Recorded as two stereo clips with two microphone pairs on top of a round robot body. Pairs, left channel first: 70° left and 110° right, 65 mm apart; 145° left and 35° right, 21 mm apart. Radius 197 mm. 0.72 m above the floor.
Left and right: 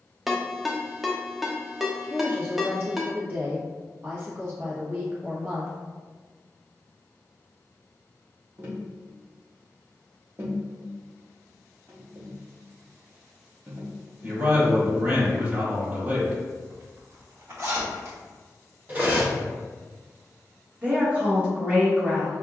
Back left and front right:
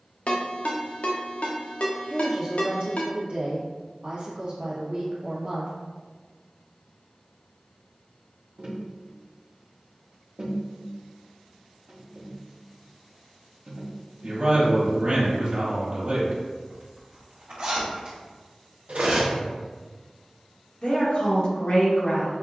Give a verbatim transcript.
Carriages are rented for the day, bicycles by the week or month. The arrival of the Granny was not long delayed. They are called gray grouse.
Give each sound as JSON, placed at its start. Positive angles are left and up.
{"t": 0.3, "sound": "a ringtone", "azimuth_deg": 165, "distance_m": 0.5}
{"t": 2.0, "sound": "a woman speaking", "azimuth_deg": -60, "distance_m": 1.1}
{"t": 8.6, "sound": "tapping", "azimuth_deg": -50, "distance_m": 0.5}
{"t": 14.2, "sound": "a man speaking", "azimuth_deg": -45, "distance_m": 1.8}
{"t": 16.7, "sound": "a zipper", "azimuth_deg": -60, "distance_m": 1.2}
{"t": 18.9, "sound": "cutlery clinking", "azimuth_deg": -45, "distance_m": 1.0}
{"t": 20.8, "sound": "a woman speaking", "azimuth_deg": -175, "distance_m": 1.5}